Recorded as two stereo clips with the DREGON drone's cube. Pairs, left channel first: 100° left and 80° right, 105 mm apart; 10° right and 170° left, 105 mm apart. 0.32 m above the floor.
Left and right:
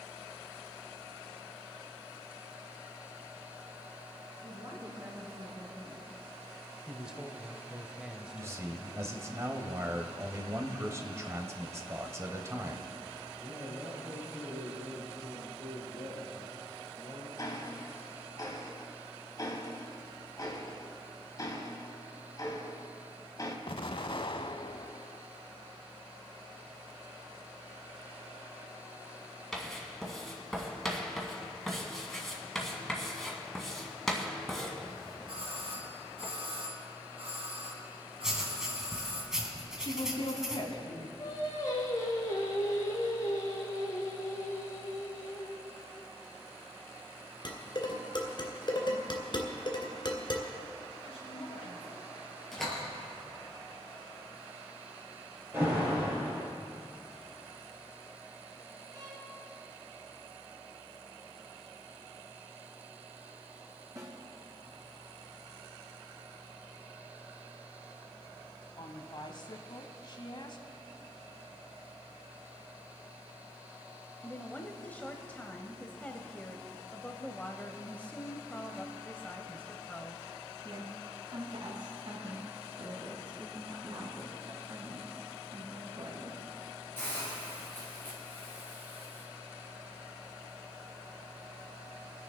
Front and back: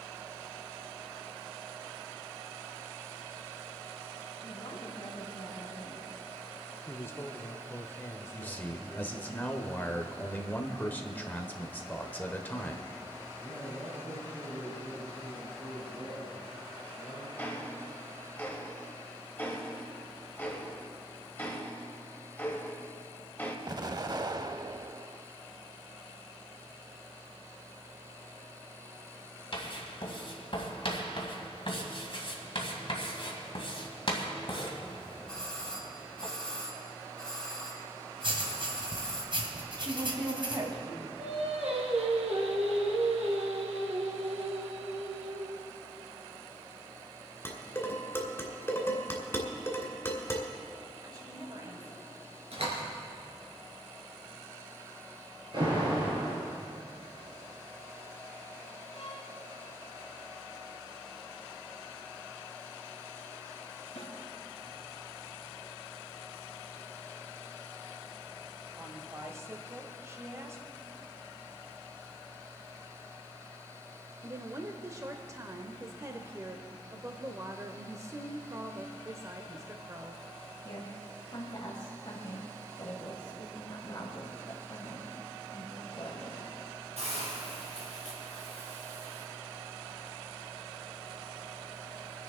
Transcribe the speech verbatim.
You see, as it's now wired, only one person transmits thoughts at a time. She will feel good. Bicycle, she asked. And in a wonderfully short time, his head appeared above the water, and he soon crawled up beside Mister Crow. Yes, come fast, come in. There it is. You can come out with it. Come in.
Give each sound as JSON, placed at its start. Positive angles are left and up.
{"t": 4.4, "sound": "a woman speaking", "azimuth_deg": -35, "distance_m": 4.0}
{"t": 6.9, "sound": "a man speaking", "azimuth_deg": -15, "distance_m": 0.9}
{"t": 8.3, "sound": "a man speaking", "azimuth_deg": -70, "distance_m": 1.2}
{"t": 13.4, "sound": "a man speaking", "azimuth_deg": -145, "distance_m": 6.0}
{"t": 17.4, "sound": "ticking", "azimuth_deg": 60, "distance_m": 1.6}
{"t": 23.7, "sound": "an explosion", "azimuth_deg": 125, "distance_m": 0.6}
{"t": 29.5, "sound": "writing", "azimuth_deg": 15, "distance_m": 2.0}
{"t": 35.3, "sound": "a doorbell", "azimuth_deg": -90, "distance_m": 3.0}
{"t": 38.2, "sound": "writing", "azimuth_deg": -165, "distance_m": 2.5}
{"t": 39.8, "sound": "a woman speaking", "azimuth_deg": 130, "distance_m": 2.5}
{"t": 41.2, "sound": "singing", "azimuth_deg": 160, "distance_m": 3.0}
{"t": 47.5, "sound": "dishes clattering", "azimuth_deg": 60, "distance_m": 2.0}
{"t": 51.0, "sound": "a woman speaking", "azimuth_deg": 125, "distance_m": 6.5}
{"t": 52.5, "sound": "a door slam", "azimuth_deg": -175, "distance_m": 4.5}
{"t": 55.5, "sound": "an alarm", "azimuth_deg": -150, "distance_m": 5.5}
{"t": 58.9, "sound": "a violin", "azimuth_deg": -30, "distance_m": 2.5}
{"t": 64.0, "sound": "a snare drum", "azimuth_deg": -25, "distance_m": 3.0}
{"t": 68.8, "sound": "a woman speaking", "azimuth_deg": 115, "distance_m": 1.5}
{"t": 74.2, "sound": "a woman speaking", "azimuth_deg": 160, "distance_m": 0.9}
{"t": 80.7, "sound": "a woman speaking", "azimuth_deg": -50, "distance_m": 2.5}
{"t": 87.0, "sound": "a hiss", "azimuth_deg": 170, "distance_m": 4.5}